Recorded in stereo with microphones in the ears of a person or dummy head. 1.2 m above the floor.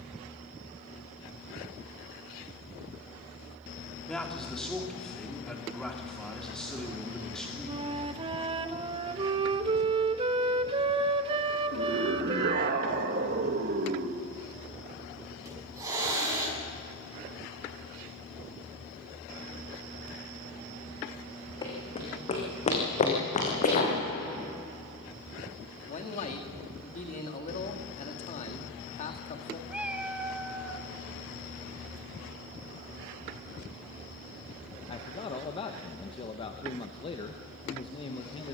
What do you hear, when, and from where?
4.1 s a man speaking: centre (ahead or behind), 2.5 m
7.7 s a flute: 35° right (ahead or behind), 0.9 m
11.7 s a scream: 55° right (ahead or behind), 1.9 m
15.4 s a hiss: 20° right (ahead or behind), 6 m
21.6 s running footsteps: 25° left (ahead or behind), 3.5 m; by 23.9 s 45° left (ahead or behind), 5 m
25.9 s a man speaking: 35° left (ahead or behind), 1.8 m
29.7 s a cat meowing: 5° right (ahead or behind), 0.8 m
34.9 s a man speaking: 30° left (ahead or behind), 0.9 m